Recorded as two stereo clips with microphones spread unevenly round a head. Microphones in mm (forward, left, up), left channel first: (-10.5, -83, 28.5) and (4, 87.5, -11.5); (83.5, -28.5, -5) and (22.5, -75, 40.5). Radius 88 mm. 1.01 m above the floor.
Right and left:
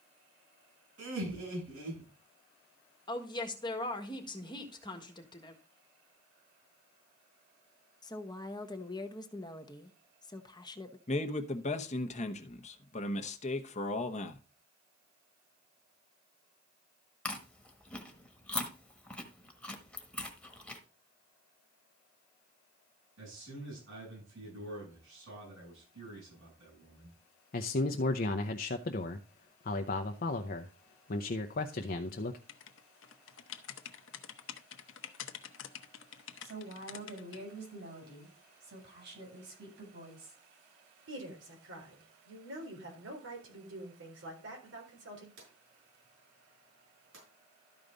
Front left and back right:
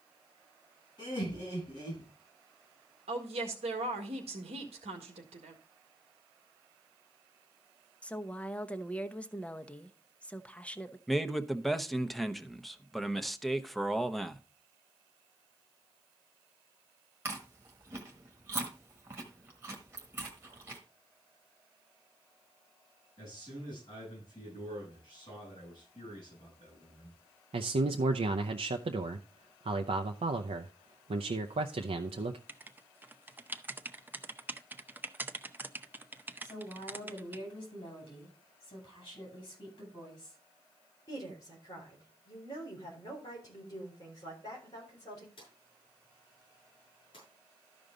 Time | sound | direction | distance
1.0 | laughter | 85° left | 9 m
3.1 | a woman speaking | 165° right | 1.6 m
8.0 | a woman speaking | 25° right | 0.9 m
11.1 | a man speaking | 40° right | 0.9 m
17.2 | chewing | 165° right | 1.1 m
23.2 | a man speaking | 90° left | 7.5 m
27.5 | a man speaking | 135° right | 0.6 m
32.5 | writing | 70° right | 0.7 m
36.4 | a woman speaking | 65° left | 7 m
41.1 | a woman speaking | 90° left | 4 m
45.4 | a drawer | 75° left | 5.5 m